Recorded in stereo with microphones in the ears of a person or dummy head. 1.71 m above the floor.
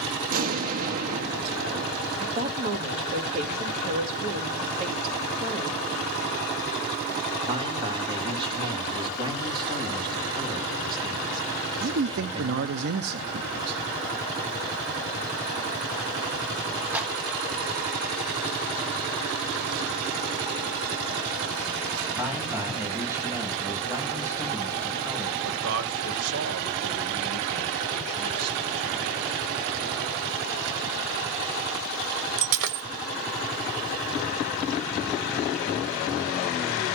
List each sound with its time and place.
0.3 s an explosion: 50° right (ahead or behind), 1.5 m
2.2 s a woman speaking: 45° right (ahead or behind), 3.5 m
7.4 s a man speaking: 30° right (ahead or behind), 4 m
11.8 s a man speaking: 55° right (ahead or behind), 0.7 m
16.9 s a clap: 10° right (ahead or behind), 3.5 m
22.1 s a man speaking: 15° right (ahead or behind), 9.5 m
25.4 s a man speaking: 85° right, 2.5 m
32.4 s breaking glass: 65° right (ahead or behind), 2 m